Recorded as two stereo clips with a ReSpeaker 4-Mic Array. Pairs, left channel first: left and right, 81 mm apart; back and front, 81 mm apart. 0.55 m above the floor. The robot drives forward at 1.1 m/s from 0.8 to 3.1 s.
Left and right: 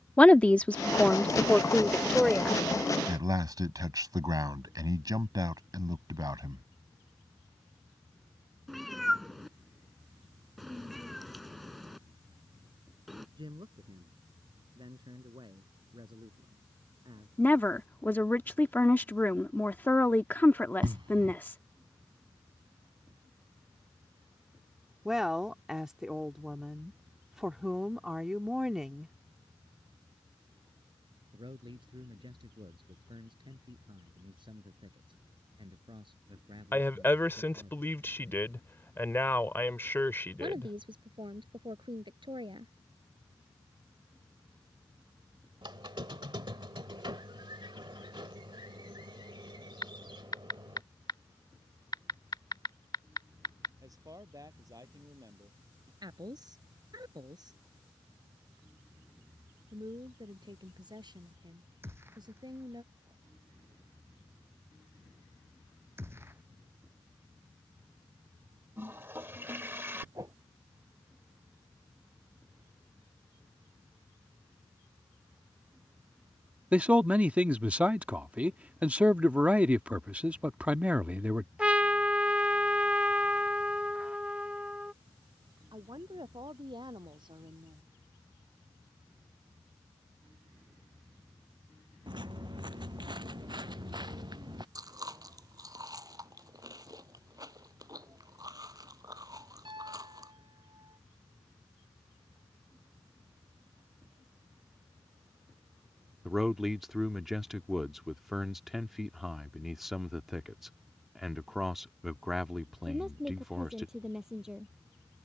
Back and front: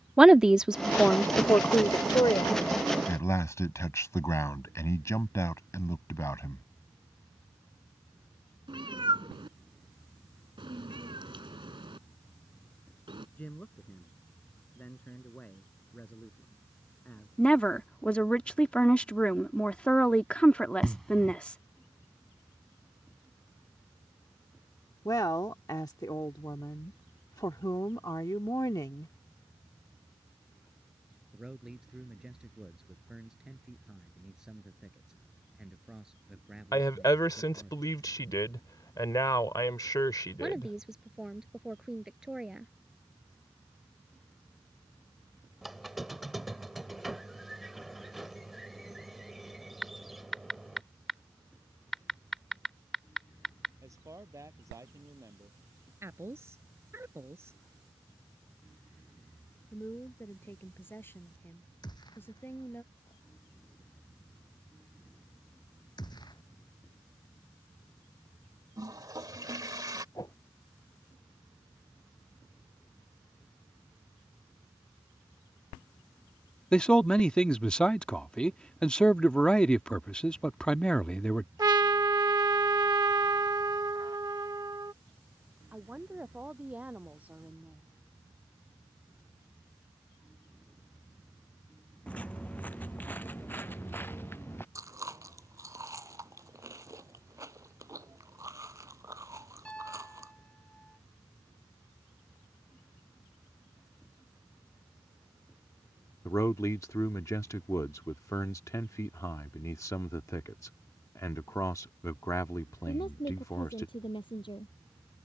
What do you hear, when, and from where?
0.2 s a woman speaking: 60° left; by 2.6 s 175° left
3.1 s a man speaking: 125° right
8.7 s a cat meowing: straight ahead
13.4 s a man speaking: 110° right
17.4 s a woman speaking: 120° left
20.8 s an explosion: 90° right
25.1 s a woman speaking: 170° right
31.3 s a man speaking: 80° right
36.7 s a woman speaking: 150° left
40.4 s a woman speaking: 80° right
45.6 s a squeak: 85° right
49.8 s typing on a keyboard: 95° left
53.8 s a man speaking: 45° right
56.0 s a woman speaking: 55° right
59.7 s a woman speaking: 115° right
61.8 s a gunshot: 150° right
68.8 s a toilet flushing: 30° right
70.2 s a whoosh: 135° right
76.7 s a man speaking: 120° right
81.6 s a trumpet: 15° right
85.7 s a woman speaking: 70° right
92.1 s footsteps: 105° right; by 94.7 s 115° right
94.8 s chewing: 50° right
99.7 s a piano: 100° right
106.2 s a man speaking: 175° right
112.9 s a woman speaking: 170° right